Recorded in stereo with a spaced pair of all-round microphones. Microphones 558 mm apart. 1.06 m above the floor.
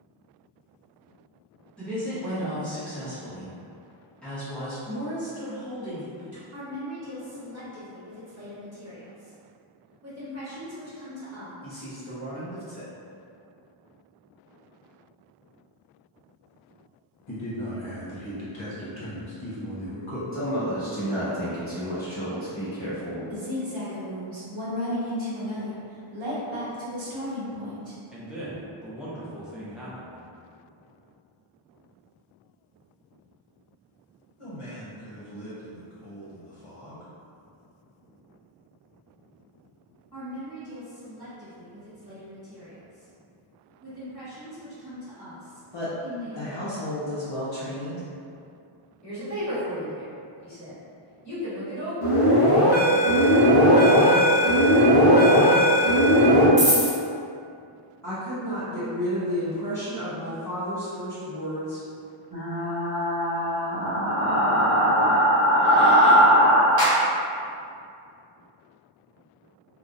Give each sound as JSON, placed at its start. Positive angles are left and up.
{"t": 1.8, "sound": "a woman speaking", "side_deg": 0, "distance_m": 0.9}
{"t": 4.9, "sound": "a woman speaking", "side_deg": -35, "distance_m": 1.1}
{"t": 6.5, "sound": "a woman speaking", "side_deg": -30, "distance_m": 0.8}
{"t": 11.6, "sound": "a man speaking", "side_deg": 15, "distance_m": 0.8}
{"t": 17.3, "sound": "a man speaking", "side_deg": 55, "distance_m": 0.9}
{"t": 20.3, "sound": "a man speaking", "side_deg": 15, "distance_m": 1.3}
{"t": 23.3, "sound": "a woman speaking", "side_deg": -55, "distance_m": 0.8}
{"t": 28.1, "sound": "a man speaking", "side_deg": 0, "distance_m": 0.5}
{"t": 34.4, "sound": "a man speaking", "side_deg": 65, "distance_m": 0.7}
{"t": 40.1, "sound": "a woman speaking", "side_deg": 0, "distance_m": 1.5}
{"t": 45.7, "sound": "a woman speaking", "side_deg": 60, "distance_m": 0.5}
{"t": 49.0, "sound": "a woman speaking", "side_deg": 30, "distance_m": 1.0}
{"t": 52.0, "sound": "an alarm", "side_deg": 25, "distance_m": 0.7}
{"t": 56.6, "sound": "a dropped coin", "side_deg": -40, "distance_m": 0.6}
{"t": 58.0, "sound": "a woman speaking", "side_deg": 5, "distance_m": 1.4}
{"t": 62.3, "sound": "frying", "side_deg": -10, "distance_m": 1.4}
{"t": 66.8, "sound": "a clap", "side_deg": -55, "distance_m": 0.8}